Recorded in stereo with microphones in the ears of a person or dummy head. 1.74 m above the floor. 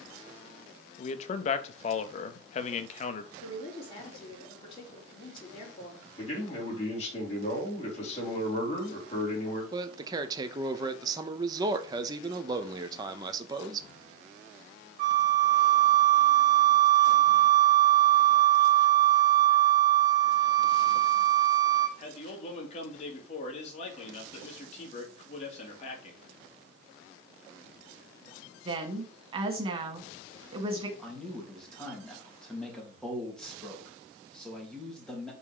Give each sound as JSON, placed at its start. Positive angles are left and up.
{"t": 1.0, "sound": "a man speaking", "side_deg": 40, "distance_m": 0.7}
{"t": 3.4, "sound": "a woman speaking", "side_deg": 30, "distance_m": 3.5}
{"t": 6.2, "sound": "a man speaking", "side_deg": 40, "distance_m": 3.5}
{"t": 9.7, "sound": "a man speaking", "side_deg": -25, "distance_m": 0.7}
{"t": 15.0, "sound": "a flute", "side_deg": -40, "distance_m": 1.3}
{"t": 22.0, "sound": "a man speaking", "side_deg": 40, "distance_m": 2.0}
{"t": 28.6, "sound": "a woman speaking", "side_deg": -30, "distance_m": 1.3}
{"t": 31.0, "sound": "a man speaking", "side_deg": 0, "distance_m": 2.0}